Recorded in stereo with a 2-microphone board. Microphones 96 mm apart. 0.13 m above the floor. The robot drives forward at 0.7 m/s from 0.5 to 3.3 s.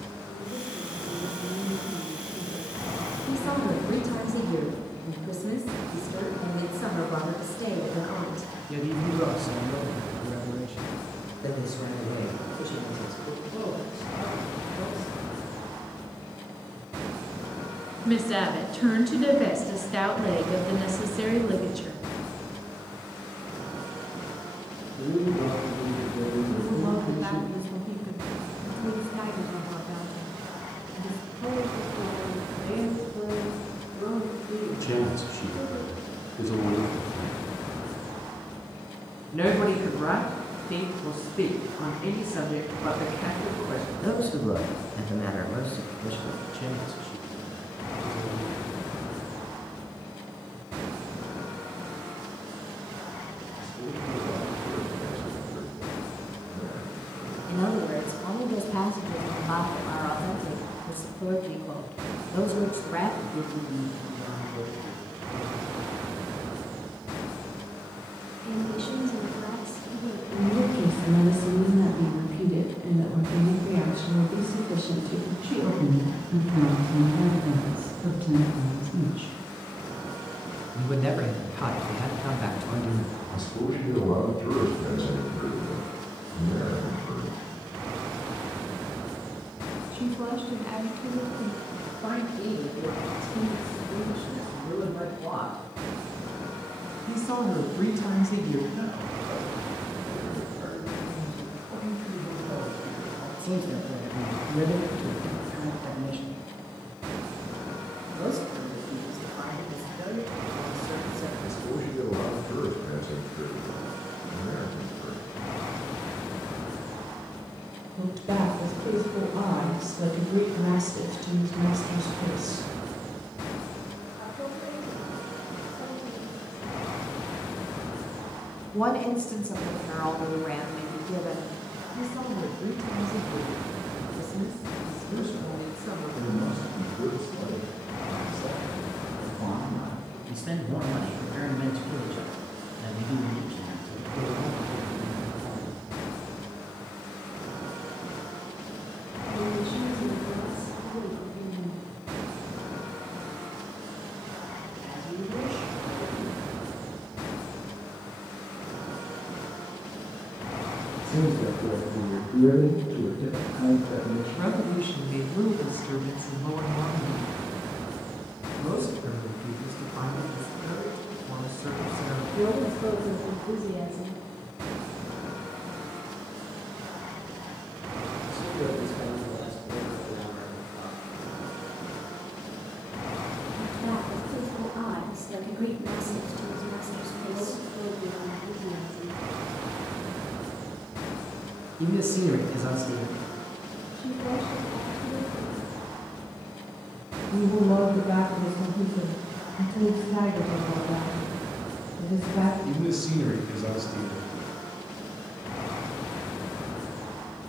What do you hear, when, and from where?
0.3 s a woman speaking: 70° left (ahead or behind), 3.5 m; by 4.3 s 55° left (ahead or behind), 4 m
3.3 s a woman speaking: 35° left (ahead or behind), 1.8 m
8.7 s a man speaking: centre (ahead or behind), 1.3 m
11.4 s a man speaking: 45° left (ahead or behind), 2.5 m
13.4 s a woman speaking: 5° right (ahead or behind), 1.4 m
18.1 s a woman speaking: 5° left (ahead or behind), 1.3 m
25.0 s a man speaking: 30° left (ahead or behind), 1.6 m
26.5 s a woman speaking: 20° right (ahead or behind), 1.2 m
31.4 s a woman speaking: 20° left (ahead or behind), 2 m
34.8 s a man speaking: 35° left (ahead or behind), 1.4 m
39.3 s a woman speaking: 20° left (ahead or behind), 1.3 m
44.0 s a man speaking: 20° left (ahead or behind), 1.2 m
46.5 s a man speaking: centre (ahead or behind), 2.0 m
53.5 s a man speaking: 5° left (ahead or behind), 2.5 m
57.5 s a woman speaking: 20° left (ahead or behind), 1.2 m
63.2 s a man speaking: 35° right (ahead or behind), 1.4 m
68.4 s a woman speaking: 10° left (ahead or behind), 1.2 m
70.3 s a woman speaking: 25° right (ahead or behind), 2.5 m
75.4 s a woman speaking: 20° right (ahead or behind), 1.6 m
80.8 s a man speaking: centre (ahead or behind), 1.0 m
83.3 s a man speaking: 55° left (ahead or behind), 4 m
89.9 s a woman speaking: 20° right (ahead or behind), 1.1 m
91.8 s a woman speaking: 20° left (ahead or behind), 2 m
97.1 s a woman speaking: 30° left (ahead or behind), 1.3 m
98.7 s a man speaking: 20° right (ahead or behind), 3.5 m
103.4 s a man speaking: 15° right (ahead or behind), 1.4 m
108.1 s a man speaking: 40° right (ahead or behind), 1.8 m
111.4 s a man speaking: 35° left (ahead or behind), 1.4 m
118.0 s a woman speaking: 40° right (ahead or behind), 2.5 m
124.2 s a woman speaking: 40° left (ahead or behind), 2.5 m
128.7 s a woman speaking: 15° left (ahead or behind), 1.1 m
131.9 s a woman speaking: 40° right (ahead or behind), 1.6 m
135.1 s a man speaking: 40° left (ahead or behind), 3.5 m
140.3 s a man speaking: 10° right (ahead or behind), 1.6 m
144.1 s a man speaking: 25° right (ahead or behind), 2.5 m
149.3 s a woman speaking: 60° left (ahead or behind), 3 m
154.8 s a woman speaking: centre (ahead or behind), 2.5 m
161.0 s a man speaking: 50° left (ahead or behind), 1.6 m
164.3 s a woman speaking: 20° left (ahead or behind), 1.3 m
168.6 s a man speaking: 25° right (ahead or behind), 1.6 m
172.3 s a woman speaking: 25° right (ahead or behind), 2.0 m
178.3 s a man speaking: 35° left (ahead or behind), 2.5 m
183.6 s a woman speaking: 40° right (ahead or behind), 2 m
187.3 s a woman speaking: 30° right (ahead or behind), 1.7 m
191.8 s a man speaking: 25° right (ahead or behind), 1.7 m
193.9 s a woman speaking: 50° left (ahead or behind), 2.5 m
197.3 s a woman speaking: 45° left (ahead or behind), 3 m
202.7 s a man speaking: centre (ahead or behind), 2.5 m